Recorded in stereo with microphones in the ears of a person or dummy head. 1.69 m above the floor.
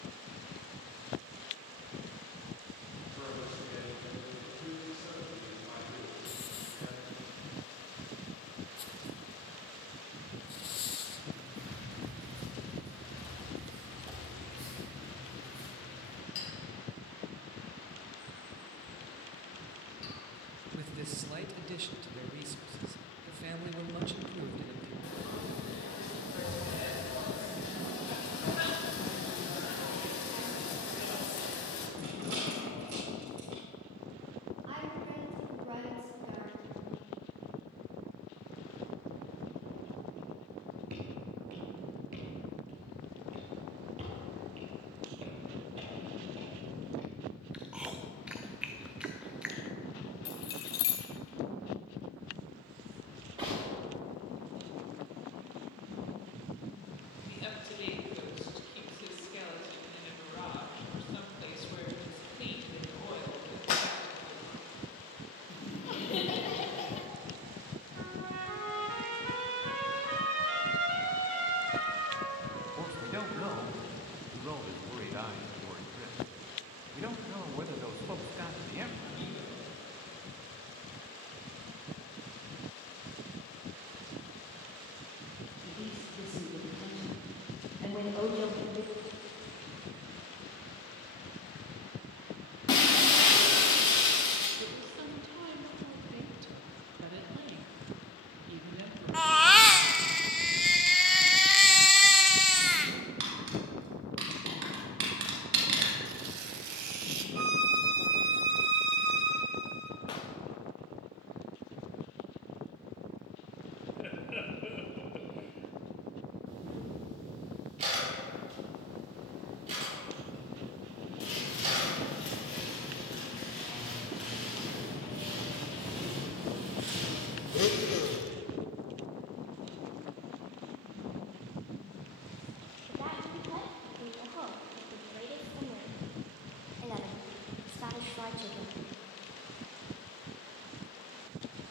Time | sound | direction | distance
3.1 | a man speaking | 15° right (ahead or behind) | 4 m
6.2 | a hiss | 30° left (ahead or behind) | 0.8 m
11.3 | writing | 25° right (ahead or behind) | 3 m
16.4 | a clink | 45° left (ahead or behind) | 4.5 m
20.8 | a man speaking | 40° right (ahead or behind) | 0.7 m
25.0 | frying | 60° left (ahead or behind) | 3 m
32.0 | a rattle | 60° right (ahead or behind) | 3.5 m
34.7 | a woman speaking | 30° right (ahead or behind) | 2.5 m
40.9 | footsteps | 30° right (ahead or behind) | 1.9 m
47.5 | chewing | 10° right (ahead or behind) | 0.8 m
50.2 | keys jangling | 15° left (ahead or behind) | 0.7 m
53.4 | a gunshot | 30° right (ahead or behind) | 4 m
57.2 | a woman speaking | 30° left (ahead or behind) | 2 m
63.7 | a clap | 30° left (ahead or behind) | 0.9 m
65.5 | laughter | 35° left (ahead or behind) | 1.2 m
68.0 | a trumpet | 65° right (ahead or behind) | 1.4 m
72.8 | a man speaking | 15° right (ahead or behind) | 1.0 m
79.0 | a man speaking | 75° left (ahead or behind) | 3.5 m
85.7 | a woman speaking | centre (ahead or behind) | 1.3 m
92.7 | breaking glass | 15° left (ahead or behind) | 1.0 m
94.6 | a woman speaking | 65° right (ahead or behind) | 0.6 m
99.1 | a baby crying | centre (ahead or behind) | 0.6 m
103.2 | tapping | 55° right (ahead or behind) | 2.5 m
106.0 | tearing paper | 85° right | 0.9 m
107.3 | a violin | 55° right (ahead or behind) | 2.5 m
110.1 | an explosion | 20° left (ahead or behind) | 0.7 m
114.0 | laughter | 5° left (ahead or behind) | 0.7 m
116.5 | a camera shutter | 35° right (ahead or behind) | 4 m
121.2 | footsteps | 35° left (ahead or behind) | 2.5 m
127.5 | a blender | 80° left | 0.5 m
132.9 | a woman speaking | 30° right (ahead or behind) | 0.7 m
136.8 | a woman speaking | 15° right (ahead or behind) | 0.8 m